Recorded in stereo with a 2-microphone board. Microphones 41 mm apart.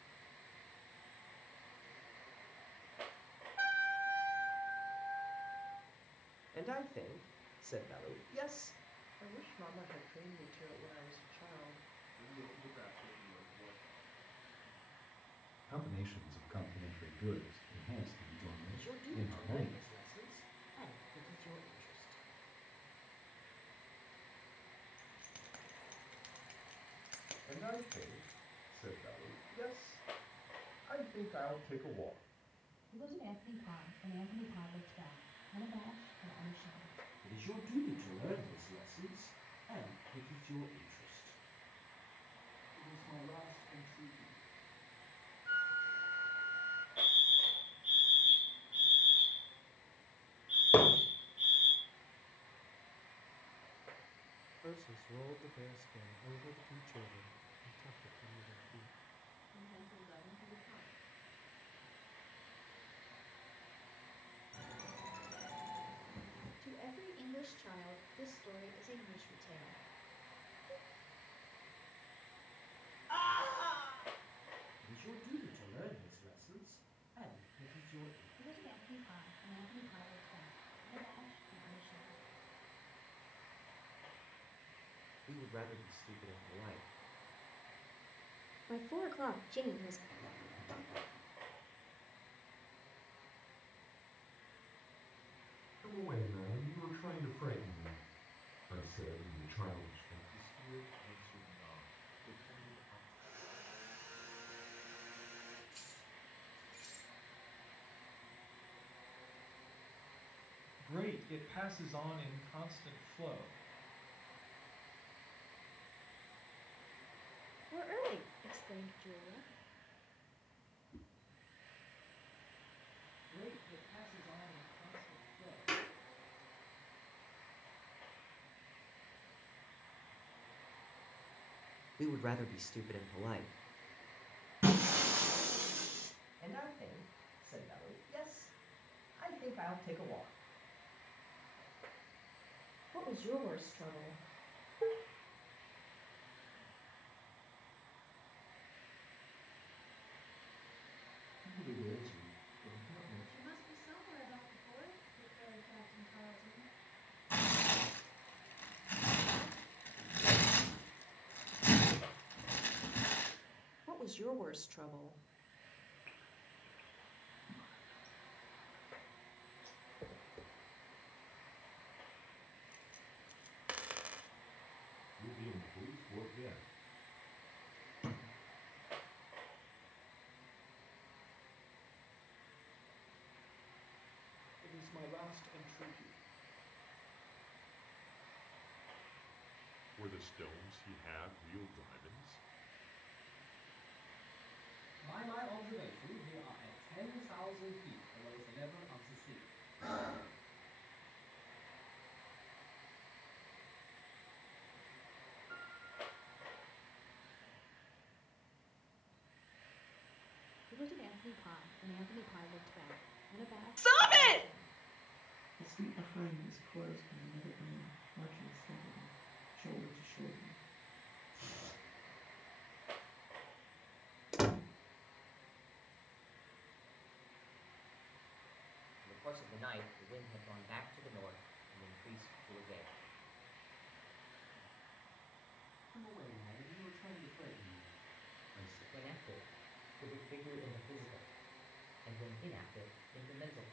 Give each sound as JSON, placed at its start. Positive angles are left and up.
{"t": 3.6, "sound": "a trumpet", "side_deg": -55, "distance_m": 2.0}
{"t": 6.5, "sound": "a man speaking", "side_deg": 20, "distance_m": 1.0}
{"t": 9.2, "sound": "a woman speaking", "side_deg": -40, "distance_m": 1.6}
{"t": 12.2, "sound": "a man speaking", "side_deg": -75, "distance_m": 3.5}
{"t": 15.7, "sound": "a man speaking", "side_deg": -10, "distance_m": 2.0}
{"t": 18.7, "sound": "a man speaking", "side_deg": 30, "distance_m": 1.2}
{"t": 25.0, "sound": "keys jangling", "side_deg": -35, "distance_m": 1.2}
{"t": 27.5, "sound": "a man speaking", "side_deg": 30, "distance_m": 2.0}
{"t": 32.9, "sound": "a woman speaking", "side_deg": -75, "distance_m": 7.0}
{"t": 37.2, "sound": "a man speaking", "side_deg": -65, "distance_m": 3.5}
{"t": 42.8, "sound": "a man speaking", "side_deg": 60, "distance_m": 3.5}
{"t": 45.5, "sound": "a flute", "side_deg": -75, "distance_m": 0.6}
{"t": 47.0, "sound": "a fire alarm", "side_deg": -25, "distance_m": 6.0}
{"t": 50.7, "sound": "hammering", "side_deg": 50, "distance_m": 1.1}
{"t": 54.6, "sound": "a man speaking", "side_deg": 15, "distance_m": 0.8}
{"t": 59.5, "sound": "a woman speaking", "side_deg": -15, "distance_m": 4.5}
{"t": 64.5, "sound": "a ringtone", "side_deg": -85, "distance_m": 5.0}
{"t": 66.6, "sound": "a woman speaking", "side_deg": 0, "distance_m": 1.3}
{"t": 70.7, "sound": "a cowbell", "side_deg": -15, "distance_m": 3.5}
{"t": 73.1, "sound": "a scream", "side_deg": 55, "distance_m": 2.5}
{"t": 74.8, "sound": "a man speaking", "side_deg": -60, "distance_m": 2.5}
{"t": 78.4, "sound": "a woman speaking", "side_deg": -35, "distance_m": 2.0}
{"t": 85.3, "sound": "a man speaking", "side_deg": -35, "distance_m": 1.1}
{"t": 88.7, "sound": "a woman speaking", "side_deg": 10, "distance_m": 1.0}
{"t": 90.1, "sound": "a rattle", "side_deg": -25, "distance_m": 5.5}
{"t": 95.8, "sound": "a man speaking", "side_deg": 55, "distance_m": 3.5}
{"t": 100.3, "sound": "a man speaking", "side_deg": 45, "distance_m": 1.7}
{"t": 103.1, "sound": "a blender", "side_deg": -70, "distance_m": 4.5}
{"t": 105.7, "sound": "keys jangling", "side_deg": 0, "distance_m": 3.0}
{"t": 110.8, "sound": "a man speaking", "side_deg": -25, "distance_m": 2.5}
{"t": 117.7, "sound": "a woman speaking", "side_deg": -30, "distance_m": 0.8}
{"t": 120.9, "sound": "a whoosh", "side_deg": 80, "distance_m": 1.5}
{"t": 123.2, "sound": "a man speaking", "side_deg": -40, "distance_m": 5.5}
{"t": 125.7, "sound": "a clap", "side_deg": 10, "distance_m": 3.5}
{"t": 132.0, "sound": "a man speaking", "side_deg": 15, "distance_m": 0.8}
{"t": 134.6, "sound": "breaking glass", "side_deg": -70, "distance_m": 3.5}
{"t": 136.4, "sound": "a man speaking", "side_deg": -35, "distance_m": 2.5}
{"t": 142.9, "sound": "a woman speaking", "side_deg": -40, "distance_m": 1.4}
{"t": 144.8, "sound": "dishes clattering", "side_deg": -30, "distance_m": 0.7}
{"t": 151.4, "sound": "a man speaking", "side_deg": -15, "distance_m": 2.5}
{"t": 153.3, "sound": "a woman speaking", "side_deg": -15, "distance_m": 5.0}
{"t": 157.3, "sound": "tearing paper", "side_deg": 55, "distance_m": 1.1}
{"t": 163.9, "sound": "a woman speaking", "side_deg": -20, "distance_m": 1.0}
{"t": 166.1, "sound": "a gasp", "side_deg": -55, "distance_m": 5.5}
{"t": 170.0, "sound": "a dropped coin", "side_deg": -35, "distance_m": 0.6}
{"t": 175.2, "sound": "a man speaking", "side_deg": -40, "distance_m": 3.0}
{"t": 178.0, "sound": "a thud", "side_deg": -35, "distance_m": 4.5}
{"t": 184.6, "sound": "a man speaking", "side_deg": -35, "distance_m": 1.4}
{"t": 190.0, "sound": "a man speaking", "side_deg": -15, "distance_m": 1.0}
{"t": 195.0, "sound": "a man speaking", "side_deg": -25, "distance_m": 6.5}
{"t": 199.8, "sound": "breathing", "side_deg": -10, "distance_m": 3.5}
{"t": 205.5, "sound": "a piano", "side_deg": -75, "distance_m": 3.5}
{"t": 210.7, "sound": "a woman speaking", "side_deg": -15, "distance_m": 0.8}
{"t": 213.8, "sound": "a shout", "side_deg": 25, "distance_m": 0.9}
{"t": 215.6, "sound": "a woman speaking", "side_deg": -35, "distance_m": 6.0}
{"t": 221.3, "sound": "tearing paper", "side_deg": -65, "distance_m": 5.0}
{"t": 224.3, "sound": "a door slam", "side_deg": -10, "distance_m": 0.8}
{"t": 229.0, "sound": "a man speaking", "side_deg": -35, "distance_m": 1.8}
{"t": 235.9, "sound": "a man speaking", "side_deg": 15, "distance_m": 3.0}
{"t": 238.9, "sound": "a man speaking", "side_deg": -50, "distance_m": 1.5}